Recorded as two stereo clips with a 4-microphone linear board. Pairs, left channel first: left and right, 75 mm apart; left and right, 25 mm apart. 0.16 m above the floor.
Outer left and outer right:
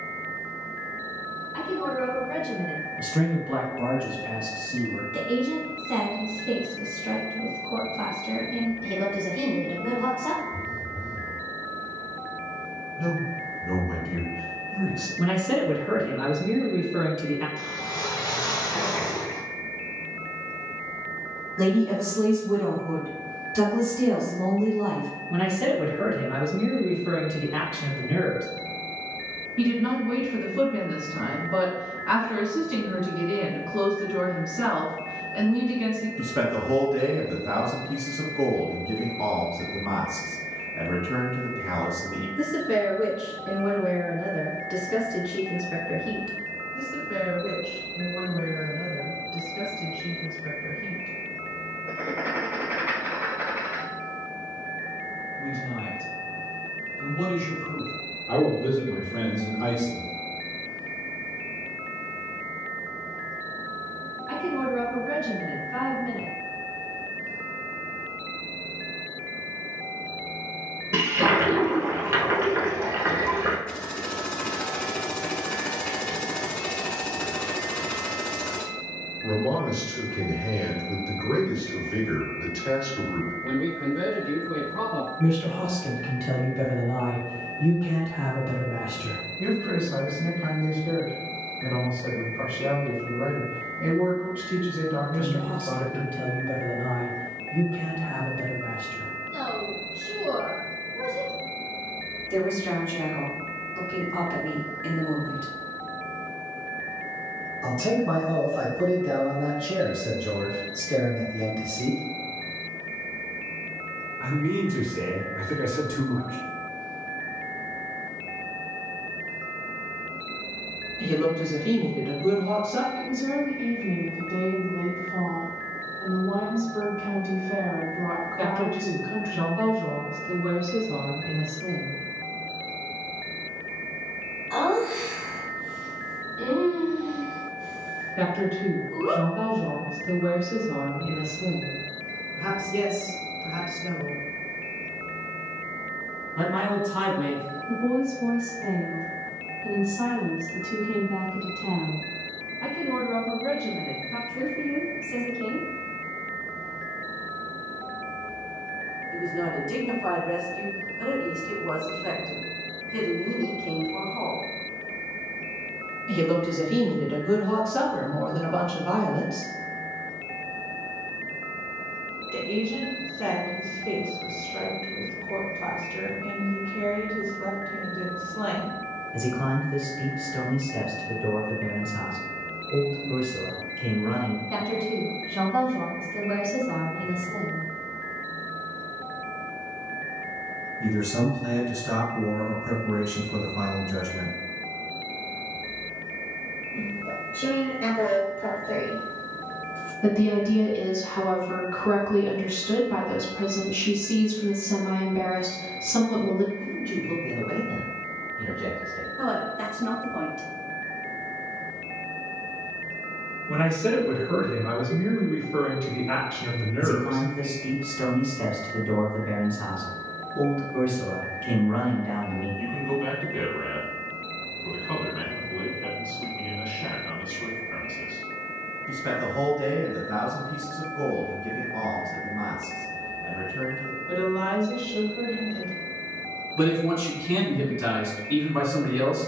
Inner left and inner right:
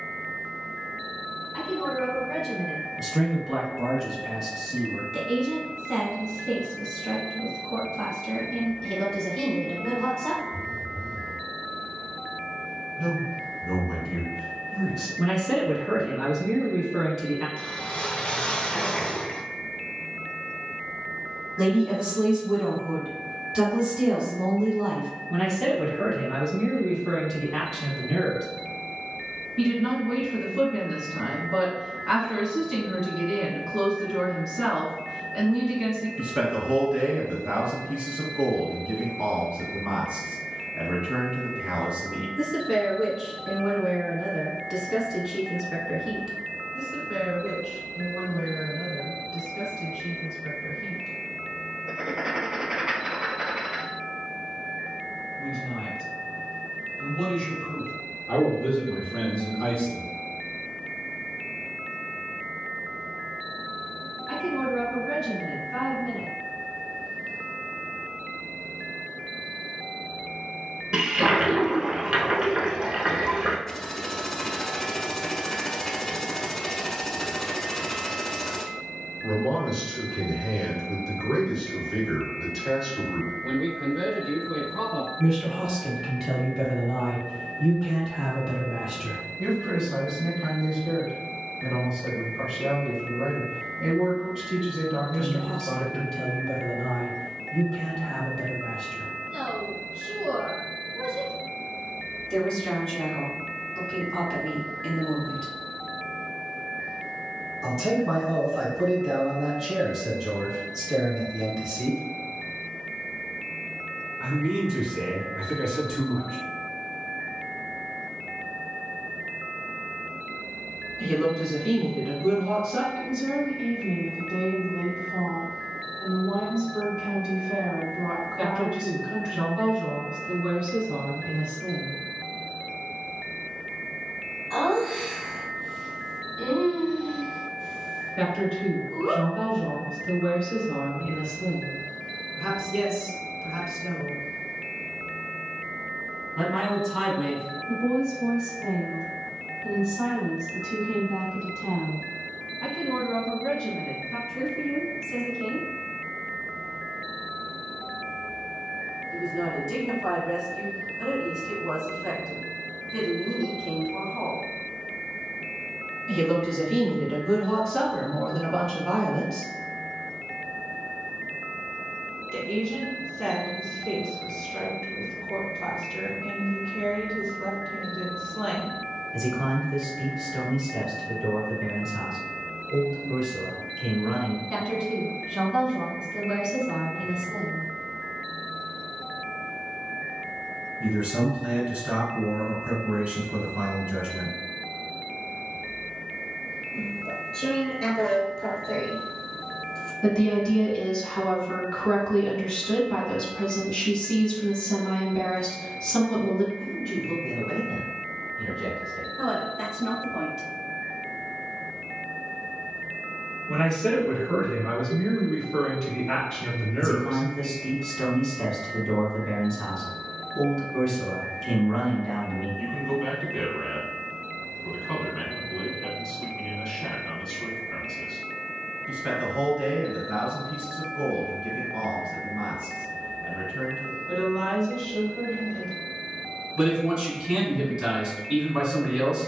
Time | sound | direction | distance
1.5 | a woman speaking | centre (ahead or behind) | 1.2 m
3.0 | a man speaking | 20° right (ahead or behind) | 1.0 m
5.1 | a woman speaking | 15° right (ahead or behind) | 1.4 m
8.8 | a woman speaking | 25° left (ahead or behind) | 1.0 m
10.5 | a phone buzzing | 50° left (ahead or behind) | 0.5 m
13.0 | a man speaking | 5° right (ahead or behind) | 1.4 m
15.2 | a man speaking | 5° right (ahead or behind) | 1.2 m
17.6 | a whoosh | 65° left (ahead or behind) | 0.7 m
21.6 | a woman speaking | 40° right (ahead or behind) | 1.6 m
25.3 | a man speaking | 5° right (ahead or behind) | 1.0 m
29.6 | a woman speaking | 10° right (ahead or behind) | 1.5 m
36.2 | a man speaking | 35° right (ahead or behind) | 1.5 m
42.4 | a woman speaking | 10° right (ahead or behind) | 1.2 m
46.8 | a woman speaking | 10° right (ahead or behind) | 1.8 m
51.9 | writing | 30° right (ahead or behind) | 0.7 m
55.4 | a man speaking | 20° left (ahead or behind) | 1.7 m
58.3 | a man speaking | 30° left (ahead or behind) | 1.2 m
64.3 | a woman speaking | 10° left (ahead or behind) | 1.9 m
70.9 | a toilet flushing | 35° right (ahead or behind) | 0.8 m
73.7 | typing on a keyboard | 15° left (ahead or behind) | 0.8 m
79.2 | a man speaking | 15° right (ahead or behind) | 1.6 m
83.4 | a man speaking | 10° right (ahead or behind) | 1.7 m
85.2 | a man speaking | 5° right (ahead or behind) | 1.9 m
89.4 | a man speaking | 20° right (ahead or behind) | 1.1 m
95.1 | a man speaking | 25° left (ahead or behind) | 1.1 m
99.2 | a woman speaking | 30° right (ahead or behind) | 1.5 m
102.3 | a woman speaking | 30° left (ahead or behind) | 1.5 m
107.6 | a man speaking | 5° right (ahead or behind) | 2.0 m
114.2 | a man speaking | 25° right (ahead or behind) | 1.8 m
121.0 | a woman speaking | 15° right (ahead or behind) | 1.7 m
122.9 | a woman speaking | 30° right (ahead or behind) | 1.3 m
128.4 | a woman speaking | 30° right (ahead or behind) | 1.7 m
134.5 | laughter | 10° right (ahead or behind) | 1.2 m
138.2 | a woman speaking | 30° left (ahead or behind) | 1.9 m
142.3 | a man speaking | 20° right (ahead or behind) | 1.3 m
146.3 | a man speaking | 15° right (ahead or behind) | 1.4 m
147.7 | a woman speaking | 10° right (ahead or behind) | 1.5 m
152.6 | a woman speaking | 30° left (ahead or behind) | 1.5 m
154.3 | a woman speaking | 15° left (ahead or behind) | 1.0 m
159.1 | a woman speaking | centre (ahead or behind) | 1.4 m
166.1 | a woman speaking | centre (ahead or behind) | 1.7 m
172.3 | a woman speaking | 25° left (ahead or behind) | 1.2 m
179.1 | a man speaking | 15° right (ahead or behind) | 1.8 m
184.5 | a woman speaking | 30° right (ahead or behind) | 1.1 m
190.8 | a man speaking | 45° right (ahead or behind) | 1.6 m
196.7 | chewing | 25° left (ahead or behind) | 0.5 m
200.0 | a woman speaking | 30° left (ahead or behind) | 1.2 m
206.5 | a man speaking | 20° left (ahead or behind) | 1.6 m
209.2 | a woman speaking | 10° right (ahead or behind) | 1.6 m
213.5 | a man speaking | 10° left (ahead or behind) | 1.5 m
216.8 | a man speaking | 20° left (ahead or behind) | 1.2 m
222.6 | a man speaking | 20° left (ahead or behind) | 1.0 m
228.9 | a man speaking | 50° right (ahead or behind) | 1.5 m
234.1 | a woman speaking | centre (ahead or behind) | 1.2 m
236.6 | a man speaking | 30° right (ahead or behind) | 1.9 m